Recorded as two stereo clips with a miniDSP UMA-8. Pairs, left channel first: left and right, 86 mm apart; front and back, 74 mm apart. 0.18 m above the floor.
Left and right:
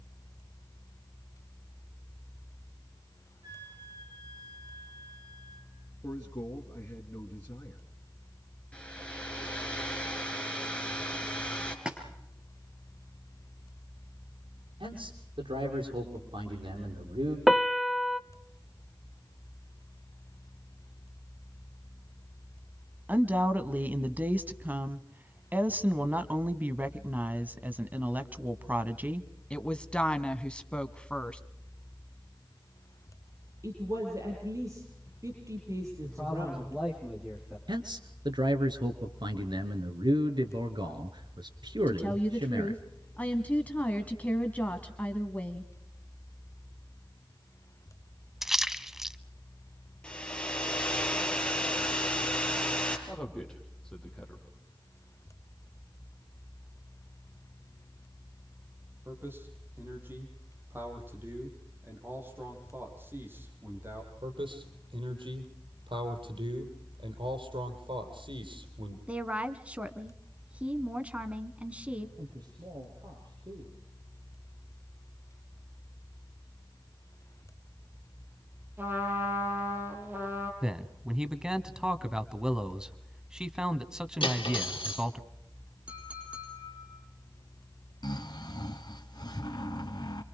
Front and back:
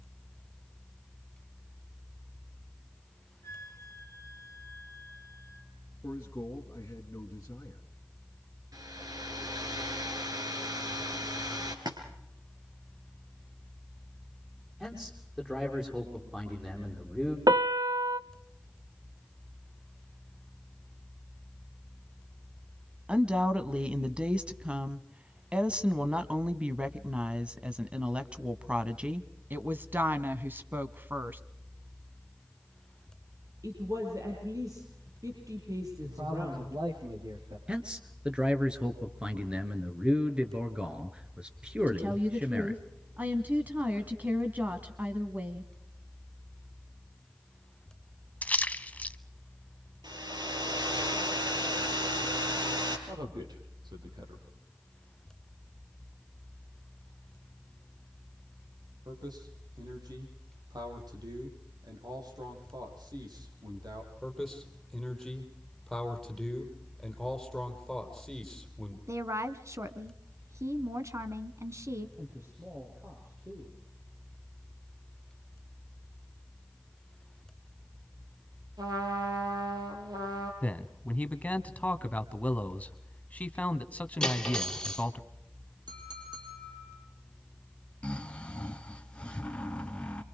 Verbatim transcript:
For his gold I had no desire. Hence, the driver's hope of finding them in the rear. Undoubtedly, in the days to come, Edison will not only be recognized as an intellectual prodigy. It was Dinah who spoke first. It was at least fifty paces round. Life, my dear fellow. Hence, the driver's hope of finding them in the Rue de Bourgogne was purely chimeric. To tell you the truth, I am too tired to care a jot either way. Not a bit, said the caterer. Purpose, energy, power to do, and all strong thought cease when doubt. Purpose, energy, power to do, and all strong thought cease when... They arrived shortly. He more charming, and she... into small cups, too. Then, when he began to talk about the Willows, she found that such an idea as alter...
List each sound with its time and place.
3.4 s a flute: 55° right, 2.5 m
6.0 s a man speaking: 50° left, 2.5 m
8.7 s a hair dryer: 165° left, 3.5 m
11.8 s a splash: 170° right, 4.5 m
14.8 s a man speaking: 95° right, 7.5 m
17.5 s a piano: straight behind, 0.5 m
23.1 s a woman speaking: 125° right, 1.1 m
29.5 s a woman speaking: 155° left, 1.1 m
33.6 s a woman speaking: 140° right, 6 m
36.0 s a man speaking: 175° right, 5 m
37.7 s a man speaking: 105° right, 2.5 m
41.9 s a woman speaking: 140° left, 1.4 m
48.4 s a splash: 15° right, 0.7 m
50.0 s a hair dryer: 170° left, 3.5 m
53.1 s a man speaking: 170° left, 5.5 m
59.0 s a man speaking: 155° right, 7 m
64.2 s a man speaking: 85° right, 5 m
69.1 s a woman speaking: 160° right, 1.4 m
72.2 s a man speaking: 120° right, 6 m
78.8 s a trumpet: 155° right, 4.5 m
80.6 s a man speaking: 25° right, 1.2 m
84.2 s cutlery clinking: 80° left, 3 m
85.9 s a clink: 165° right, 5.5 m
88.0 s snoring: 70° left, 1.7 m